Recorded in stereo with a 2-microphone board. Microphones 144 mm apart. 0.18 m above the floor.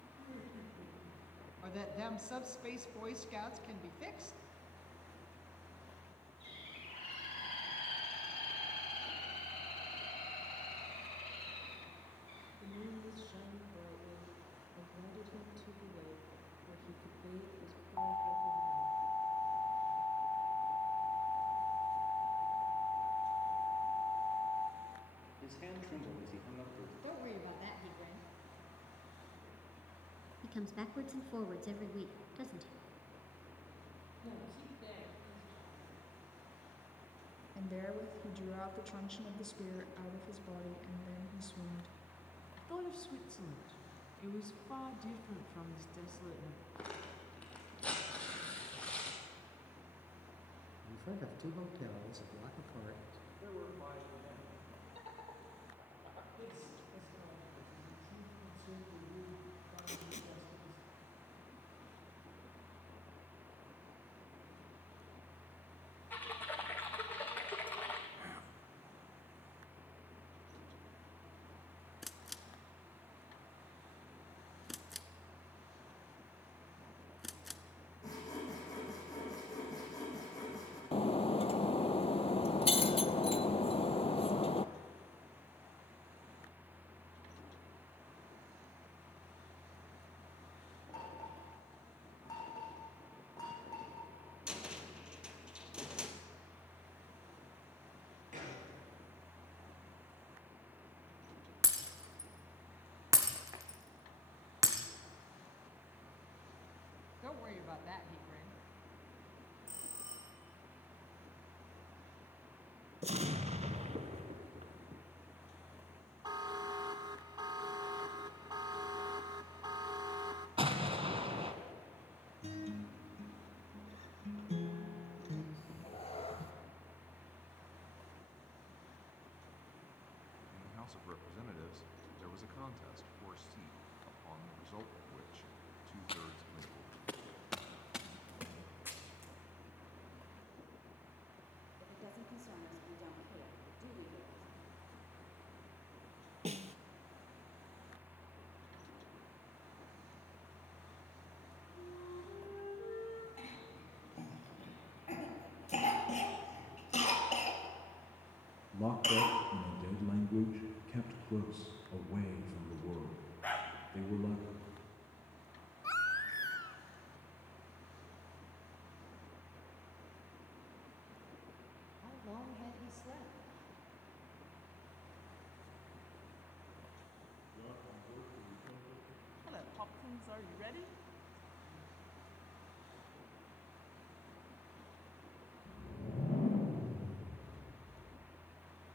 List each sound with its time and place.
0.2 s laughter: 80° right, 9 m; by 1.5 s 75° right (ahead or behind), 8.5 m
1.6 s a woman speaking: 5° right (ahead or behind), 1.9 m
6.4 s a bird: 45° left (ahead or behind), 8 m
12.6 s a woman speaking: 30° right (ahead or behind), 3 m
18.0 s an alarm: 25° left (ahead or behind), 1.5 m
25.4 s a man speaking: 5° left (ahead or behind), 4.5 m
27.0 s a woman speaking: 60° right (ahead or behind), 2.5 m
30.4 s a woman speaking: 5° right (ahead or behind), 2 m
34.2 s a woman speaking: 30° left (ahead or behind), 7 m
37.5 s a woman speaking: 5° left (ahead or behind), 2.5 m
42.6 s a woman speaking: 5° left (ahead or behind), 1.9 m
46.8 s tearing paper: 10° left (ahead or behind), 4 m
50.8 s a man speaking: 30° right (ahead or behind), 2.5 m
53.4 s a man speaking: 30° right (ahead or behind), 9.5 m
55.0 s laughter: 50° right (ahead or behind), 5 m
56.4 s a man speaking: 65° right (ahead or behind), 6.5 m
59.8 s tape being pulled: 65° left (ahead or behind), 1.6 m
66.1 s typing on a keyboard: 15° left (ahead or behind), 2 m
68.2 s whispering: 20° right (ahead or behind), 1.0 m
72.0 s a camera shutter: centre (ahead or behind), 1.0 m
78.0 s sawing: 30° left (ahead or behind), 6.5 m
80.9 s breaking glass: 45° left (ahead or behind), 0.9 m
90.9 s knocking: 30° left (ahead or behind), 7 m
94.5 s a cupboard door: 5° right (ahead or behind), 2.0 m
98.3 s a gunshot: 75° right (ahead or behind), 9.5 m
101.6 s breaking glass: 25° right (ahead or behind), 1.7 m
107.2 s a woman speaking: 10° right (ahead or behind), 1.7 m
109.7 s a bell: 85° right, 5 m
113.0 s an explosion: 55° right (ahead or behind), 1.0 m
116.2 s a buzzer: 30° right (ahead or behind), 0.6 m
120.6 s an explosion: 45° right (ahead or behind), 1.5 m
122.4 s a guitar: 55° right (ahead or behind), 2.0 m
125.5 s a cat meowing: 50° left (ahead or behind), 1.5 m
130.5 s a man speaking: 5° right (ahead or behind), 1.1 m
136.1 s footsteps: 45° left (ahead or behind), 2 m; by 139.3 s 20° right (ahead or behind), 5 m
141.8 s a woman speaking: 25° right (ahead or behind), 4.5 m
146.4 s a snare drum: 55° right (ahead or behind), 0.7 m
151.8 s a flute: 50° left (ahead or behind), 4 m
153.4 s a cough: 60° left (ahead or behind), 3.5 m
158.7 s a man speaking: centre (ahead or behind), 3 m
163.4 s a dog barking: 15° left (ahead or behind), 3 m
165.8 s a baby crying: 25° left (ahead or behind), 0.9 m
172.0 s a woman speaking: 5° left (ahead or behind), 4 m
177.6 s a man speaking: 75° left (ahead or behind), 6.5 m
179.5 s a woman speaking: 20° right (ahead or behind), 1.0 m
185.7 s a whoosh: 65° left (ahead or behind), 5 m